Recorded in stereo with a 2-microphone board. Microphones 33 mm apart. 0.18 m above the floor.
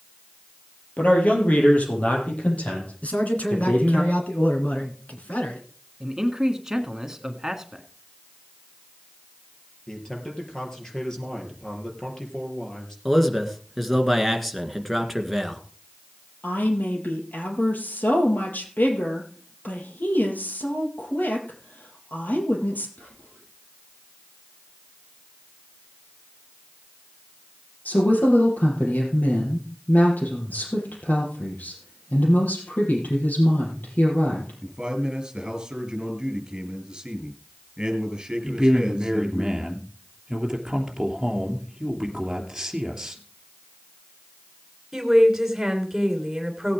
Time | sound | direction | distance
1.0 | a man speaking | 50° left (ahead or behind) | 4.5 m
3.0 | a man speaking | 50° left (ahead or behind) | 2.5 m
6.0 | a man speaking | 15° right (ahead or behind) | 1.7 m
9.9 | a man speaking | 20° left (ahead or behind) | 4 m
13.1 | a man speaking | 5° left (ahead or behind) | 2.0 m
16.4 | a woman speaking | 70° left (ahead or behind) | 4 m
23.0 | whispering | 80° left | 6.5 m
27.9 | a woman speaking | 75° left (ahead or behind) | 4 m
34.6 | a man speaking | 20° right (ahead or behind) | 3.5 m
38.4 | a man speaking | 10° right (ahead or behind) | 3 m
44.9 | a woman speaking | 10° right (ahead or behind) | 3 m